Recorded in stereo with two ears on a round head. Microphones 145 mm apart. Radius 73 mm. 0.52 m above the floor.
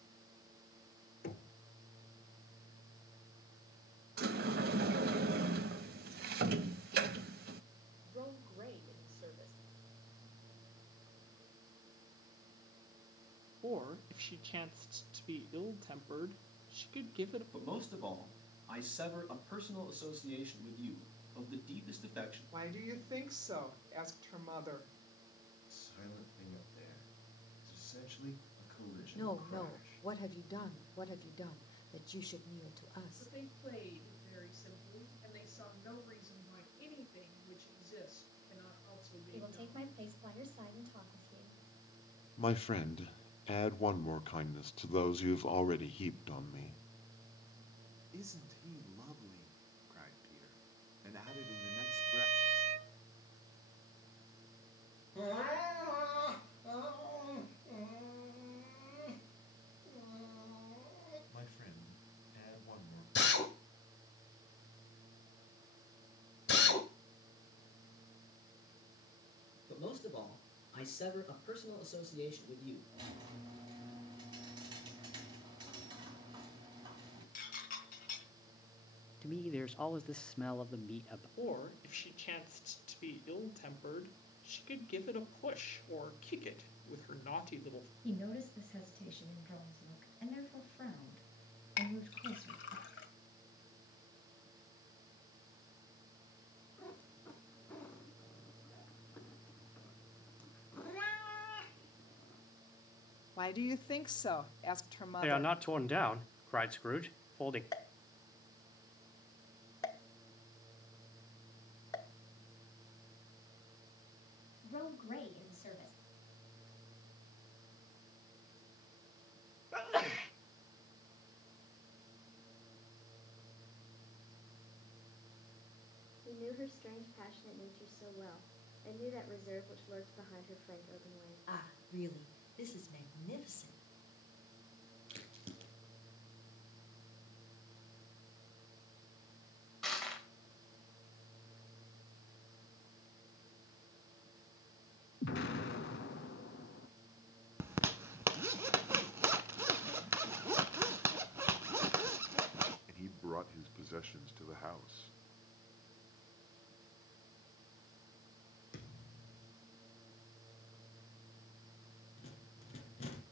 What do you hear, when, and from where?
1.2 s knocking: 55° left (ahead or behind), 1.6 m
4.2 s a sliding door: 65° right (ahead or behind), 0.6 m
8.0 s a woman speaking: 35° right (ahead or behind), 2 m
13.6 s a woman speaking: 30° right (ahead or behind), 0.8 m
17.5 s a man speaking: 10° right (ahead or behind), 3.5 m
22.5 s a woman speaking: 25° right (ahead or behind), 2 m
25.7 s a man speaking: 75° left (ahead or behind), 2.5 m
29.1 s a woman speaking: 25° left (ahead or behind), 1.4 m
33.2 s a woman speaking: 20° left (ahead or behind), 7.5 m
39.3 s a woman speaking: 30° right (ahead or behind), 3 m
42.4 s a man speaking: 35° left (ahead or behind), 0.8 m
48.1 s a man speaking: 15° right (ahead or behind), 1.3 m
51.3 s a violin: 45° right (ahead or behind), 0.7 m
55.1 s crying: 5° left (ahead or behind), 6.5 m
61.3 s a man speaking: 60° left (ahead or behind), 2.5 m
63.1 s a drill: 75° left (ahead or behind), 6 m
69.7 s a man speaking: 35° left (ahead or behind), 7 m
72.9 s a squeak: 25° right (ahead or behind), 3 m
77.3 s dishes clattering: 50° left (ahead or behind), 4 m
79.2 s a man speaking: 5° left (ahead or behind), 0.6 m
81.4 s a woman speaking: 50° left (ahead or behind), 1.8 m
88.0 s a woman speaking: 5° left (ahead or behind), 7.5 m
91.8 s a clink: 75° left (ahead or behind), 2 m
96.8 s a cat meowing: 10° left (ahead or behind), 1.7 m
103.4 s a woman speaking: 30° left (ahead or behind), 0.7 m
105.2 s a man speaking: 10° left (ahead or behind), 0.9 m
107.7 s a pop: 20° left (ahead or behind), 1.1 m
114.6 s a woman speaking: 40° left (ahead or behind), 5.5 m
119.7 s a sneeze: centre (ahead or behind), 1.1 m
126.2 s a woman speaking: 5° left (ahead or behind), 2.0 m
131.5 s a woman speaking: 60° left (ahead or behind), 3 m
135.1 s a crack: 35° right (ahead or behind), 3.5 m
139.8 s crushing: 5° left (ahead or behind), 2.5 m
145.2 s an explosion: 70° left (ahead or behind), 0.9 m
147.6 s a zipper: 15° right (ahead or behind), 0.7 m
152.9 s a man speaking: 10° right (ahead or behind), 0.8 m
158.7 s a thud: 50° left (ahead or behind), 3.5 m
162.2 s a rattle: 40° left (ahead or behind), 3 m